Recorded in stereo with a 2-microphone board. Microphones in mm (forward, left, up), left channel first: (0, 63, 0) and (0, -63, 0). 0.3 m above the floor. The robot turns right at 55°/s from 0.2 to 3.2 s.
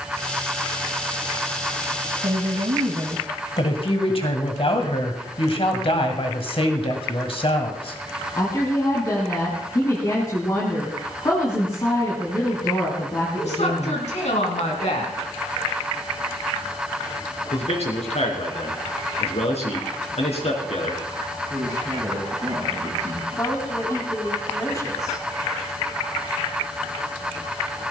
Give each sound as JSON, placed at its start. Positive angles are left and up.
{"t": 2.2, "sound": "a woman speaking", "azimuth_deg": -100, "distance_m": 1.6}
{"t": 3.6, "sound": "a woman speaking", "side_deg": 50, "distance_m": 2.0}
{"t": 8.4, "sound": "a woman speaking", "side_deg": 25, "distance_m": 2.5}
{"t": 13.3, "sound": "a woman speaking", "side_deg": 65, "distance_m": 3.5}
{"t": 17.5, "sound": "a man speaking", "side_deg": 60, "distance_m": 3.5}
{"t": 21.5, "sound": "a man speaking", "side_deg": -25, "distance_m": 5.0}
{"t": 23.3, "sound": "a woman speaking", "side_deg": 25, "distance_m": 2.5}